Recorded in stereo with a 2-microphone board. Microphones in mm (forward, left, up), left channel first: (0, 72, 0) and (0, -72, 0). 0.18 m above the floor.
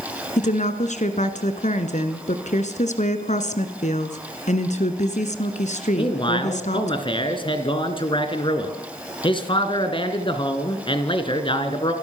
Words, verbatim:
He did not go straight back to the Clarendon, but pierced his way across Smithfield and into a busy, smoky street. Meanwhile, home affairs had gone to rack and ruin. His father abandoned the home and later died abroad.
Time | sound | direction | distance
0.4 | a woman speaking | 55° left (ahead or behind) | 1.8 m
6.0 | a man speaking | 35° left (ahead or behind) | 2.5 m